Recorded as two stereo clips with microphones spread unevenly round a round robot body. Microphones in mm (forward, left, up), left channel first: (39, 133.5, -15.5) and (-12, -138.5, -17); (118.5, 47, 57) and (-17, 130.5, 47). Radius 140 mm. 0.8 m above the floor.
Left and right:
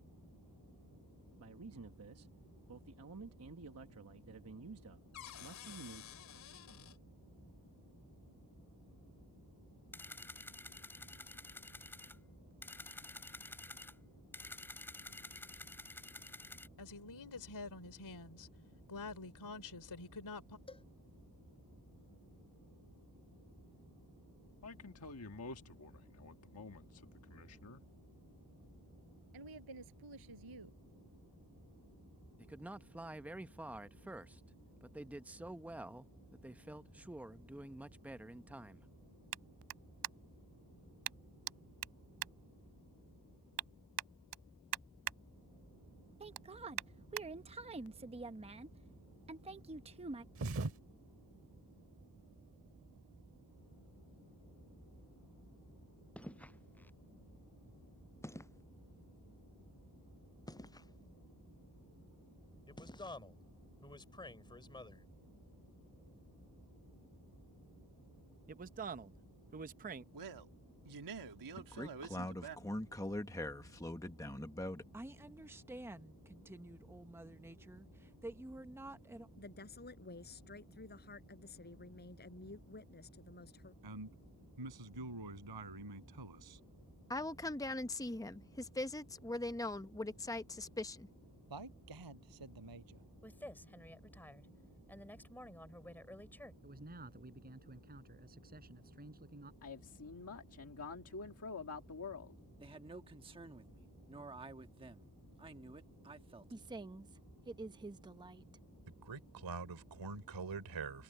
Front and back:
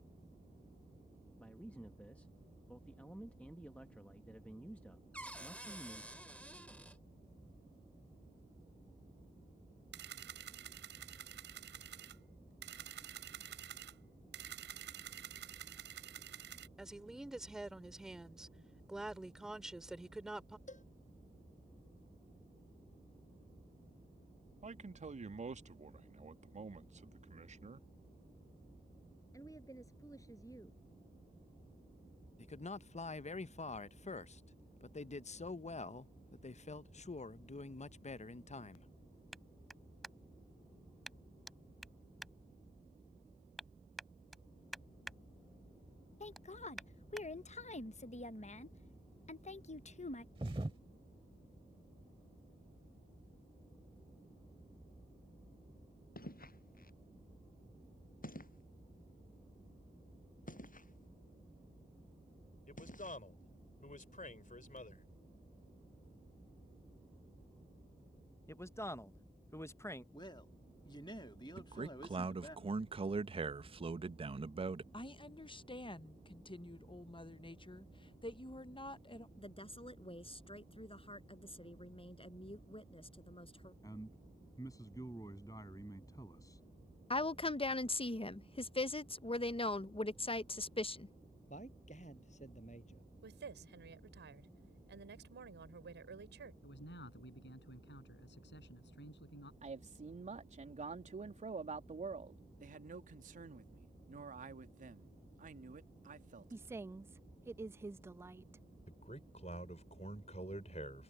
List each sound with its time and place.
1.4 s a man speaking: 115° right
5.1 s a cupboard door: 50° left
9.9 s a camera shutter: 160° left
16.8 s a woman speaking: 60° left
20.7 s a cowbell: 10° left
24.6 s a man speaking: 115° left
29.3 s a woman speaking: 110° right
32.4 s a man speaking: 20° right
39.3 s a clap: 120° right
46.2 s a woman speaking: 45° right
50.4 s a thud: 140° right
56.2 s footsteps: 5° right; by 63.1 s 5° left
62.7 s a man speaking: 5° left
68.5 s a man speaking: 95° right
70.1 s a man speaking: 100° right
71.6 s a man speaking: 150° left
74.9 s a woman speaking: 30° right
79.4 s a woman speaking: 25° left
83.8 s a man speaking: 110° right
87.1 s a woman speaking: 10° left
91.5 s a man speaking: 95° right
93.2 s a woman speaking: 165° left
96.6 s a man speaking: 40° right
99.6 s a man speaking: 115° left
102.6 s a man speaking: 170° right
106.5 s a woman speaking: 160° right
108.9 s a man speaking: 95° right